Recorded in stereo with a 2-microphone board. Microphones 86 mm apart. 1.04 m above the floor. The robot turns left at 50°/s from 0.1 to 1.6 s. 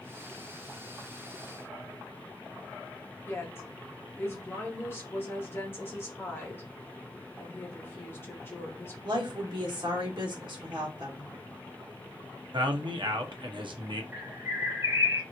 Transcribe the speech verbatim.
Yet, his blindness was as dense as his hide, and he had refused to endure his life would be a sorry business without them. Found me out and has na-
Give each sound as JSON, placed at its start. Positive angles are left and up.
{"t": 3.3, "sound": "a woman speaking", "side_deg": 25, "distance_m": 1.2}
{"t": 9.0, "sound": "a woman speaking", "side_deg": -60, "distance_m": 1.4}
{"t": 12.5, "sound": "a man speaking", "side_deg": -70, "distance_m": 0.8}
{"t": 14.1, "sound": "a bird", "side_deg": -25, "distance_m": 1.3}